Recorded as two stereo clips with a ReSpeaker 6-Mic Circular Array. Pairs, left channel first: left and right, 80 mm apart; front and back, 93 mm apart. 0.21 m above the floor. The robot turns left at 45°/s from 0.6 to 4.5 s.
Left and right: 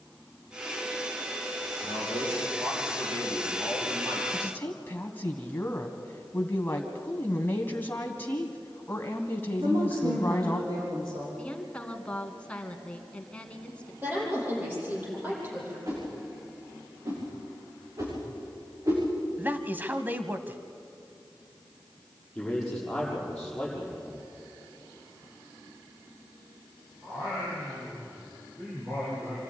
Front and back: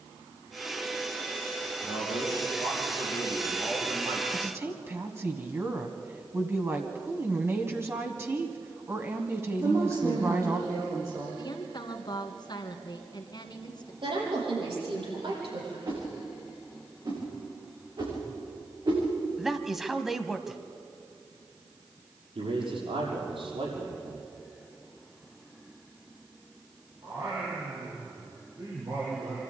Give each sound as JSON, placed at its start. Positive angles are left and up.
{"t": 1.8, "sound": "a man speaking", "azimuth_deg": -15, "distance_m": 5.5}
{"t": 4.3, "sound": "a woman speaking", "azimuth_deg": 145, "distance_m": 1.5}
{"t": 9.6, "sound": "a woman speaking", "azimuth_deg": -130, "distance_m": 5.5}
{"t": 11.4, "sound": "a woman speaking", "azimuth_deg": 20, "distance_m": 1.9}
{"t": 14.0, "sound": "a woman speaking", "azimuth_deg": -155, "distance_m": 8.0}
{"t": 15.9, "sound": "a whoosh", "azimuth_deg": -140, "distance_m": 9.0}
{"t": 19.4, "sound": "a man speaking", "azimuth_deg": -100, "distance_m": 1.0}
{"t": 22.4, "sound": "a man speaking", "azimuth_deg": 170, "distance_m": 6.5}
{"t": 27.0, "sound": "singing", "azimuth_deg": -150, "distance_m": 9.0}